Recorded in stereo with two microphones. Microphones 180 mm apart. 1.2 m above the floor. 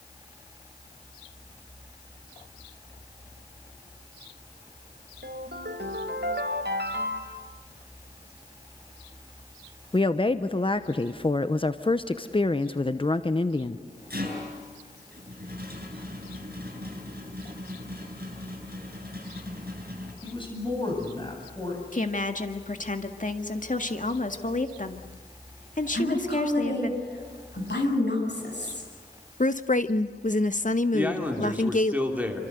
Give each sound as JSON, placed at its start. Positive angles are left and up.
{"t": 5.2, "sound": "a ringtone", "side_deg": -75, "distance_m": 3.0}
{"t": 9.9, "sound": "a woman speaking", "side_deg": 30, "distance_m": 0.8}
{"t": 14.1, "sound": "a rattle", "side_deg": -60, "distance_m": 9.0}
{"t": 20.2, "sound": "a man speaking", "side_deg": 25, "distance_m": 9.0}
{"t": 21.9, "sound": "a woman speaking", "side_deg": 45, "distance_m": 1.9}
{"t": 25.9, "sound": "a woman speaking", "side_deg": 80, "distance_m": 9.0}
{"t": 29.4, "sound": "a woman speaking", "side_deg": 45, "distance_m": 1.1}
{"t": 30.9, "sound": "a man speaking", "side_deg": -10, "distance_m": 3.0}